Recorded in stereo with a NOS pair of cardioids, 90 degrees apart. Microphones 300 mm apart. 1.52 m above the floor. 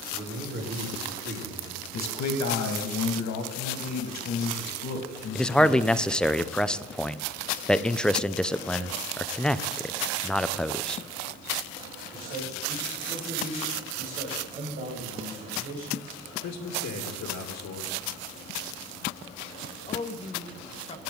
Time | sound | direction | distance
0.1 | a man speaking | 45° right | 4.5 m
1.9 | a man speaking | 65° left | 2.0 m
5.3 | a man speaking | 5° left | 0.5 m
12.1 | a man speaking | 40° right | 5 m
16.4 | a man speaking | 70° left | 1.8 m
19.9 | a woman speaking | 20° left | 1.4 m